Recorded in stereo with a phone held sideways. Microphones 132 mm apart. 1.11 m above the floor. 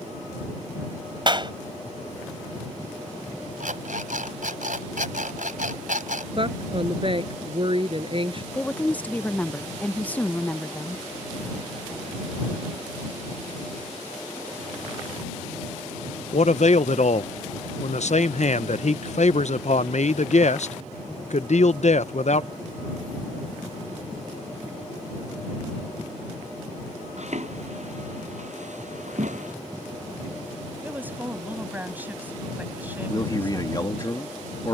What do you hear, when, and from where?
1.3 s a clap: 35° right (ahead or behind)
3.6 s an alarm clock: 80° right
6.3 s a woman speaking: 40° right (ahead or behind)
8.5 s a woman speaking: 10° left (ahead or behind)
16.3 s a man speaking: 60° left (ahead or behind)
27.2 s footsteps: 60° right (ahead or behind); by 29.5 s 65° right (ahead or behind)
30.8 s a woman speaking: 15° right (ahead or behind)
33.1 s a man speaking: 30° left (ahead or behind)